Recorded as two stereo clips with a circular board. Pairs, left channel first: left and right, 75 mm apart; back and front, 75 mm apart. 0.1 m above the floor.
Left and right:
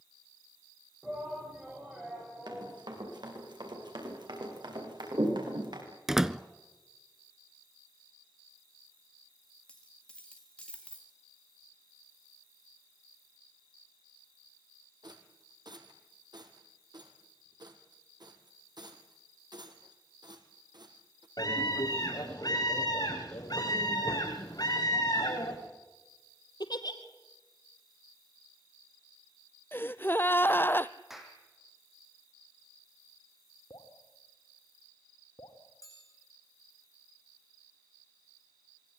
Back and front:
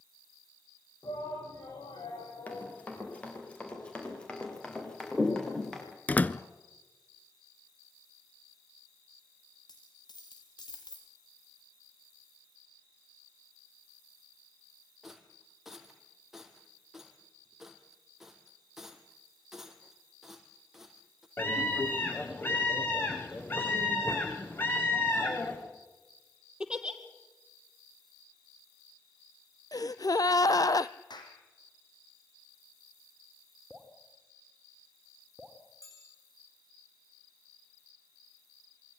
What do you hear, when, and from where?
1.0 s a shout: 165° right, 9.5 m
2.5 s running footsteps: 110° right, 9 m; by 5.8 s 95° right, 11 m
6.1 s a door slam: 165° right, 0.9 m
9.7 s a dropped coin: 165° left, 5 m
15.0 s a rattle: 85° right, 2.5 m
21.4 s a scream: 120° left, 9 m
26.6 s a giggle: 80° left, 2.5 m
29.7 s a gasp: 150° left, 0.9 m
31.1 s a clap: 175° right, 3.5 m
33.7 s dripping: 85° left, 4.5 m
35.8 s a chime: 135° left, 9.5 m